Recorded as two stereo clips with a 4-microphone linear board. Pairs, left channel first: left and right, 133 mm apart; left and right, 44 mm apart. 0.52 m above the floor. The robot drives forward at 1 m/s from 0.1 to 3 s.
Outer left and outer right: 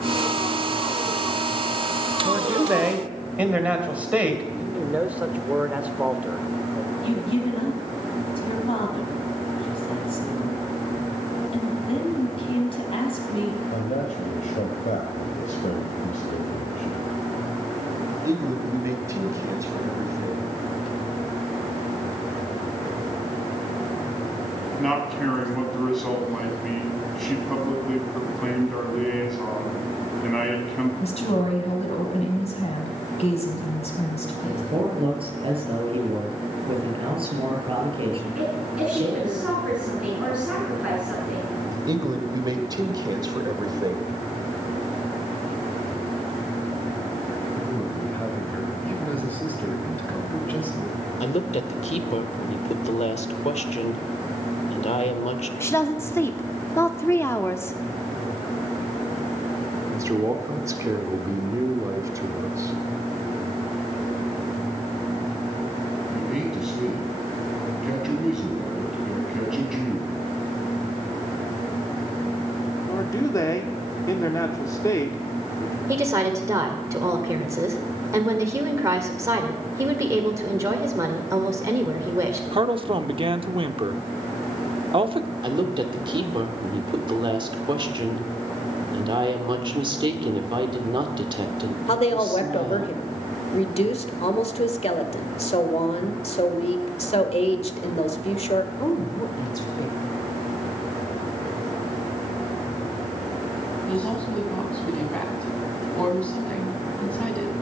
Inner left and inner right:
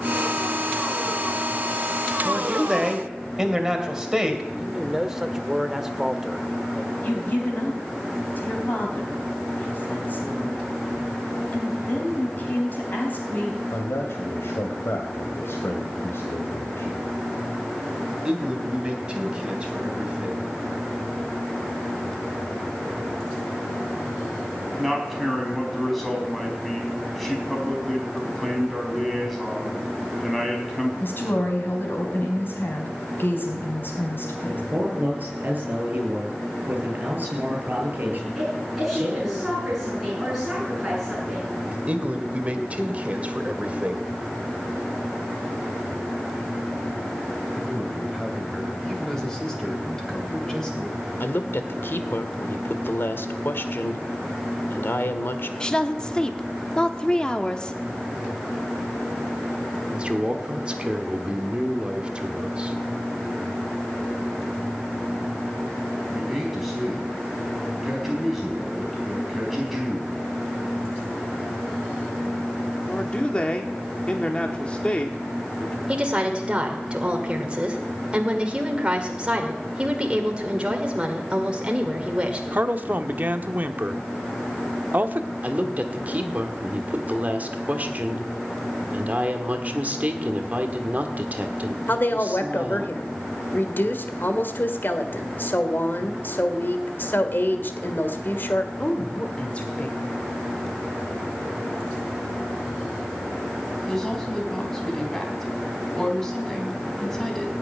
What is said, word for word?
Or do they, in their natural state? There's no such word as falter. You give them to your Father. And then you came to ask me. I'm naturally short back. So we make tin cans for everything. Not caring what the result might be, she publicly proclaimed our liaison, and I had come. Mister Lorry held it open in his hand, gazing in his earnestly. Ford looked as though he were looking out some more provocation. If, if she could offer something or sacrifice something. England, we make tin cans for everything. Having her, even as a sister, to comfort Justine. I looked at the keeper with the last question. I am much. She doesn't sleep. Not three hours. Mister Walcott's care will be new life to us. You need to sleep. Catch a weasel, or catch a Jew. Or do they, in their natural state? He decided to die, to all appearances, and when the hue and cry subsided, he would be able to enjoy his money almost anywhere he wished. Cardlestone began to whimper. Alfred? I looked at the keeper when he put the last question, and I am much mistaken if I did not detect it. How they all wept over him, reduced almost to a skeleton, so wan, so weak, so aged in those few short... Oh, no, answered Baker. There's also the box with your rat, or something inside it.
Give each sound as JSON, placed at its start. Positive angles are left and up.
{"t": 2.2, "sound": "a man speaking", "side_deg": -15, "distance_m": 2.0}
{"t": 4.6, "sound": "a man speaking", "side_deg": -10, "distance_m": 1.2}
{"t": 7.0, "sound": "a woman speaking", "side_deg": 45, "distance_m": 3.5}
{"t": 13.7, "sound": "a man speaking", "side_deg": 65, "distance_m": 2.0}
{"t": 18.1, "sound": "a man speaking", "side_deg": -25, "distance_m": 3.0}
{"t": 24.8, "sound": "a man speaking", "side_deg": 0, "distance_m": 4.5}
{"t": 31.0, "sound": "a woman speaking", "side_deg": 50, "distance_m": 4.5}
{"t": 34.7, "sound": "a man speaking", "side_deg": -40, "distance_m": 9.0}
{"t": 38.4, "sound": "a woman speaking", "side_deg": -10, "distance_m": 6.5}
{"t": 41.7, "sound": "a man speaking", "side_deg": -30, "distance_m": 1.9}
{"t": 47.5, "sound": "a man speaking", "side_deg": 15, "distance_m": 2.5}
{"t": 51.2, "sound": "a woman speaking", "side_deg": 55, "distance_m": 1.3}
{"t": 55.6, "sound": "a woman speaking", "side_deg": 20, "distance_m": 1.0}
{"t": 59.9, "sound": "a man speaking", "side_deg": -25, "distance_m": 1.2}
{"t": 66.1, "sound": "a man speaking", "side_deg": -5, "distance_m": 4.0}
{"t": 72.9, "sound": "a man speaking", "side_deg": 25, "distance_m": 1.1}
{"t": 75.9, "sound": "a woman speaking", "side_deg": -25, "distance_m": 1.8}
{"t": 82.5, "sound": "a man speaking", "side_deg": -40, "distance_m": 0.9}
{"t": 85.4, "sound": "a woman speaking", "side_deg": -35, "distance_m": 1.7}
{"t": 91.9, "sound": "a woman speaking", "side_deg": 50, "distance_m": 1.4}
{"t": 98.8, "sound": "a woman speaking", "side_deg": 30, "distance_m": 1.3}
{"t": 103.9, "sound": "a woman speaking", "side_deg": 10, "distance_m": 3.5}